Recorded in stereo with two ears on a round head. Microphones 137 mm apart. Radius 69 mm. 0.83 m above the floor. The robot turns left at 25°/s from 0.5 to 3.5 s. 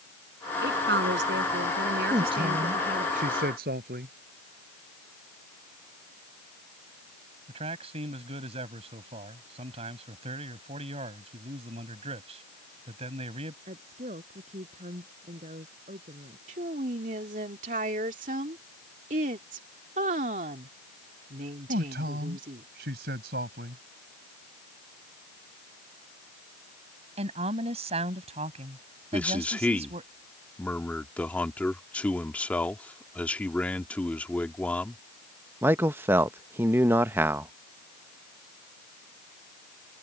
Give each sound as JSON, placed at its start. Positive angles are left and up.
{"t": 0.6, "sound": "a woman speaking", "azimuth_deg": -70}
{"t": 2.1, "sound": "a man speaking", "azimuth_deg": -30}
{"t": 7.5, "sound": "a man speaking", "side_deg": -40}
{"t": 13.7, "sound": "a woman speaking", "side_deg": -45}
{"t": 16.5, "sound": "a woman speaking", "side_deg": -50}
{"t": 21.7, "sound": "a man speaking", "side_deg": -70}
{"t": 27.2, "sound": "a woman speaking", "side_deg": -45}
{"t": 29.1, "sound": "a man speaking", "side_deg": 10}
{"t": 35.6, "sound": "a man speaking", "side_deg": -15}